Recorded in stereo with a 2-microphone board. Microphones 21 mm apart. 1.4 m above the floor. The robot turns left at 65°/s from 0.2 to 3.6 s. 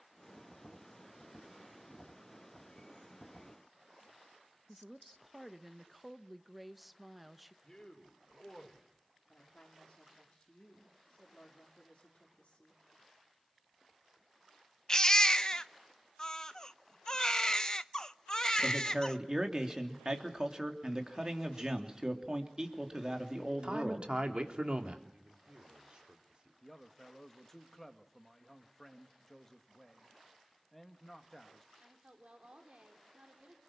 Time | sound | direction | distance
4.7 | a woman speaking | 5° right (ahead or behind) | 1.1 m
7.6 | a man speaking | 30° left (ahead or behind) | 4.5 m
9.3 | a woman speaking | 70° left (ahead or behind) | 3 m
14.9 | a baby crying | 35° left (ahead or behind) | 0.7 m
18.6 | a man speaking | 30° right (ahead or behind) | 3 m
23.6 | a man speaking | 50° right (ahead or behind) | 3 m
25.1 | a man speaking | 45° right (ahead or behind) | 3.5 m
26.6 | a man speaking | 15° left (ahead or behind) | 1.8 m
31.8 | a woman speaking | 75° right (ahead or behind) | 3.5 m